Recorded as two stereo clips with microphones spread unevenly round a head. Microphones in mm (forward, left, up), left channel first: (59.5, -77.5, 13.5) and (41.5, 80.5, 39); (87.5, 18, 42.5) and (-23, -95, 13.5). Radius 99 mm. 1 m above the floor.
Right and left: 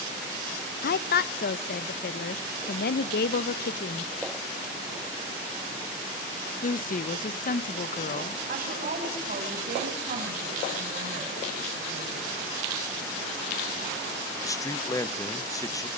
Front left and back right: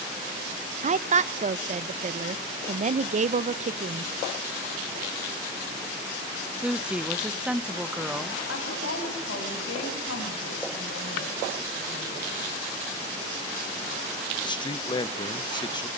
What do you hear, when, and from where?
0.8 s a woman speaking: 95° right, 0.7 m
6.6 s a woman speaking: 55° right, 0.8 m
8.5 s a woman speaking: 65° left, 5.5 m
14.4 s a man speaking: 20° right, 1.0 m